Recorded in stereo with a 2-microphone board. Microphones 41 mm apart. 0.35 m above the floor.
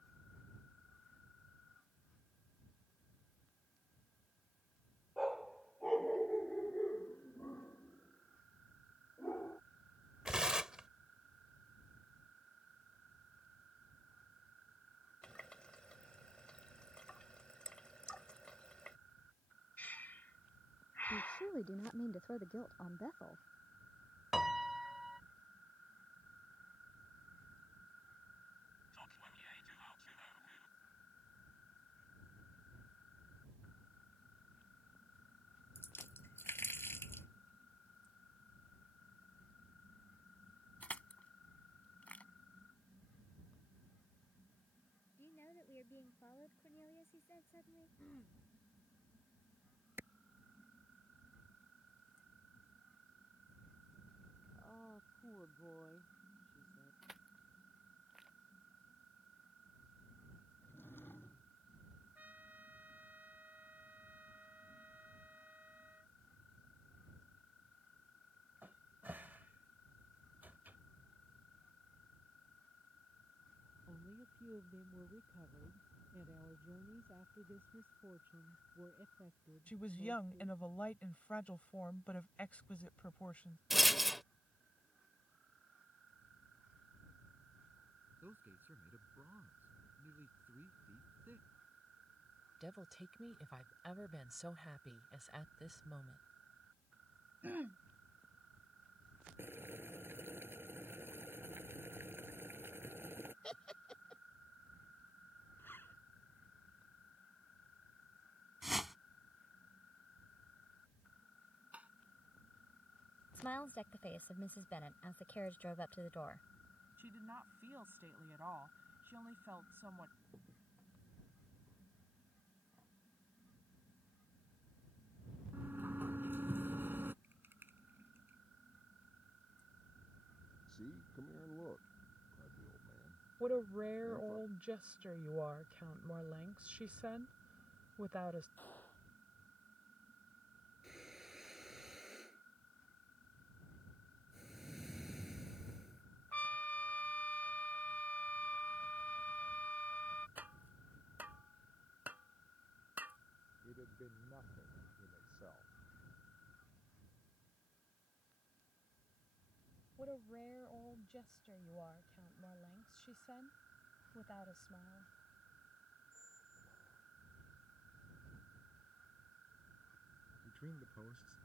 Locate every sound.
5.2 s a dog barking: 5° right (ahead or behind); by 9.6 s 50° left (ahead or behind)
10.2 s tearing paper: 20° right (ahead or behind)
15.2 s a running tap: 20° left (ahead or behind)
19.8 s breathing: 45° left (ahead or behind)
21.1 s a woman speaking: 30° left (ahead or behind)
24.3 s a piano: 5° right (ahead or behind)
28.9 s whispering: 15° left (ahead or behind)
35.8 s a splash: 70° left (ahead or behind)
40.8 s crushing: 35° left (ahead or behind)
45.2 s a woman speaking: 70° left (ahead or behind)
48.0 s throat clearing: 25° left (ahead or behind)
50.0 s a clap: 70° right (ahead or behind)
54.5 s a woman speaking: 15° left (ahead or behind)
57.0 s crushing: 10° right (ahead or behind)
60.6 s a drawer: 60° left (ahead or behind)
62.1 s a trumpet: 45° right (ahead or behind)
68.6 s a cupboard door: 50° right (ahead or behind)
73.9 s a woman speaking: 55° right (ahead or behind)
79.7 s a woman speaking: 35° left (ahead or behind)
83.7 s a rattle: 5° right (ahead or behind)
88.2 s a man speaking: 50° right (ahead or behind)
92.6 s a woman speaking: 5° right (ahead or behind)
97.4 s throat clearing: 50° right (ahead or behind)
99.4 s boiling: 65° right (ahead or behind)
103.4 s laughter: 20° left (ahead or behind)
105.6 s a zipper: 65° left (ahead or behind)
108.6 s a whoosh: 5° right (ahead or behind)
111.7 s tapping: 35° right (ahead or behind)
113.3 s a woman speaking: 45° left (ahead or behind)
117.0 s a woman speaking: 65° right (ahead or behind)
120.2 s a crack: 45° right (ahead or behind)
125.5 s a sliding door: 55° right (ahead or behind)
127.2 s a rattle: 60° right (ahead or behind)
130.7 s a man speaking: 15° left (ahead or behind)
133.4 s a woman speaking: 35° right (ahead or behind)
138.6 s a gunshot: 45° left (ahead or behind)
140.8 s breathing: 10° right (ahead or behind)
146.3 s a trumpet: 40° left (ahead or behind)
150.4 s tapping: 45° right (ahead or behind)
153.6 s a man speaking: 30° right (ahead or behind)
160.0 s a woman speaking: 20° left (ahead or behind)
166.1 s a squeak: 15° right (ahead or behind)
170.4 s a man speaking: 20° right (ahead or behind)